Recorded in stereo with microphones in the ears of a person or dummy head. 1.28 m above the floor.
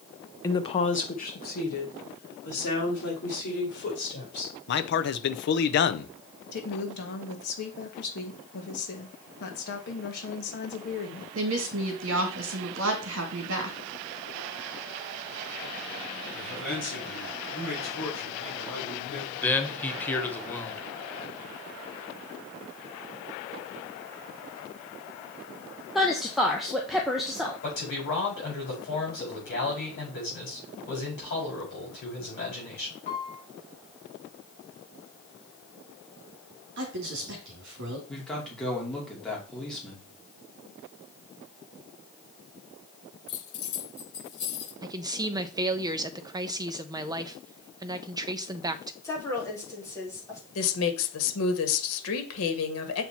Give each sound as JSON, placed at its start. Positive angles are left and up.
{"t": 0.4, "sound": "a woman speaking", "side_deg": 20, "distance_m": 0.6}
{"t": 4.7, "sound": "a man speaking", "side_deg": 55, "distance_m": 0.6}
{"t": 6.5, "sound": "a woman speaking", "side_deg": 55, "distance_m": 1.5}
{"t": 11.3, "sound": "a woman speaking", "side_deg": -65, "distance_m": 1.9}
{"t": 16.3, "sound": "a man speaking", "side_deg": 65, "distance_m": 4.0}
{"t": 19.4, "sound": "a man speaking", "side_deg": 10, "distance_m": 1.3}
{"t": 25.9, "sound": "a woman speaking", "side_deg": 0, "distance_m": 0.8}
{"t": 27.6, "sound": "a man speaking", "side_deg": 55, "distance_m": 5.5}
{"t": 33.1, "sound": "a piano", "side_deg": 40, "distance_m": 3.0}
{"t": 36.8, "sound": "a man speaking", "side_deg": -60, "distance_m": 2.5}
{"t": 38.1, "sound": "a man speaking", "side_deg": 5, "distance_m": 3.0}
{"t": 43.3, "sound": "keys jangling", "side_deg": 65, "distance_m": 5.0}
{"t": 44.8, "sound": "a woman speaking", "side_deg": -20, "distance_m": 0.6}
{"t": 49.0, "sound": "a woman speaking", "side_deg": 20, "distance_m": 3.0}
{"t": 50.5, "sound": "a woman speaking", "side_deg": 80, "distance_m": 1.5}